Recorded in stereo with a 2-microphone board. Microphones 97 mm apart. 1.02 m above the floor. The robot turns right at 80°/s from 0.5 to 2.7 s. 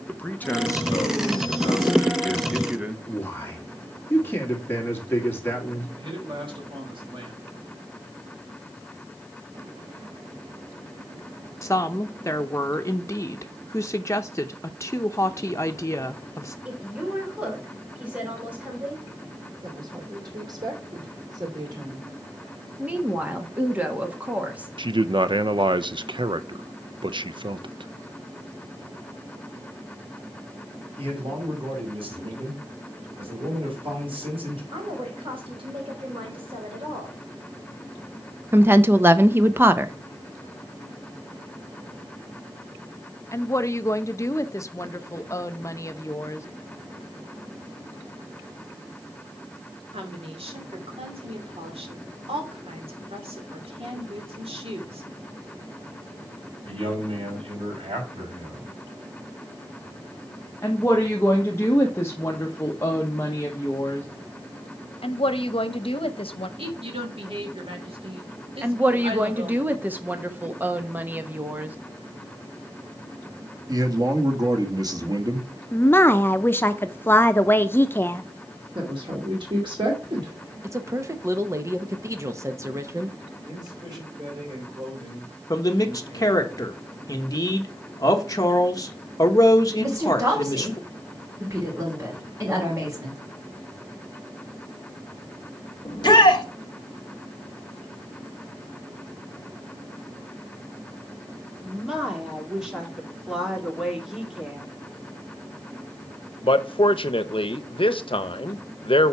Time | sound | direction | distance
0.1 | a man speaking | 20° left | 0.8 m
3.1 | a man speaking | 20° left (ahead or behind) | 2 m
6.0 | a man speaking | 55° right (ahead or behind) | 4 m
11.6 | a woman speaking | 30° left (ahead or behind) | 0.6 m
16.6 | a woman speaking | 15° right (ahead or behind) | 3.5 m
19.6 | a woman speaking | 45° right (ahead or behind) | 3.5 m
22.8 | a woman speaking | 15° right (ahead or behind) | 1.4 m
24.8 | a man speaking | 60° right (ahead or behind) | 0.5 m
31.0 | a man speaking | 70° right (ahead or behind) | 4.5 m
34.7 | a woman speaking | 65° right (ahead or behind) | 4.5 m
38.5 | a woman speaking | 25° right (ahead or behind) | 0.7 m
43.3 | a woman speaking | 30° left (ahead or behind) | 0.6 m
49.9 | a woman speaking | 85° right | 2.5 m
56.6 | a man speaking | 70° right (ahead or behind) | 5 m
60.6 | a woman speaking | 25° left (ahead or behind) | 1.1 m
65.0 | a woman speaking | 70° left (ahead or behind) | 1.0 m
66.6 | a woman speaking | 75° right (ahead or behind) | 2 m
68.6 | a woman speaking | 20° right (ahead or behind) | 1.0 m
73.7 | a man speaking | 40° right (ahead or behind) | 1.4 m
75.7 | a woman speaking | 25° left (ahead or behind) | 0.6 m
78.8 | a woman speaking | 60° right (ahead or behind) | 2 m
80.6 | a man speaking | 30° right (ahead or behind) | 1.0 m
83.4 | a man speaking | 45° right (ahead or behind) | 3.5 m
85.5 | a man speaking | 35° left (ahead or behind) | 1.3 m
89.8 | a woman speaking | 35° right (ahead or behind) | 3 m
95.8 | a shout | 45° left (ahead or behind) | 1.7 m
101.6 | a woman speaking | 10° right (ahead or behind) | 2.5 m
106.4 | a man speaking | 65° left (ahead or behind) | 0.7 m